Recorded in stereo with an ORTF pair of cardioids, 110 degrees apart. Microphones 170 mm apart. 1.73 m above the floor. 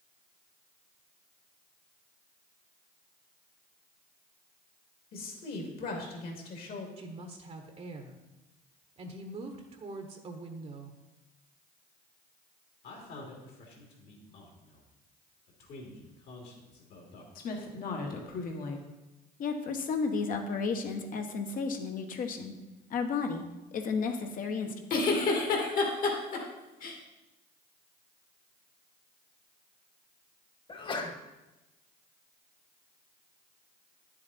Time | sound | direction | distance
5.1 | a woman speaking | 65° left | 2.5 m
7.0 | a woman speaking | 40° right | 1.1 m
12.8 | a man speaking | 70° left | 3 m
17.4 | a woman speaking | 60° left | 1.5 m
19.4 | a woman speaking | 55° left | 1.2 m
24.9 | a giggle | 55° left | 1.9 m
30.7 | a sneeze | 30° left | 1.5 m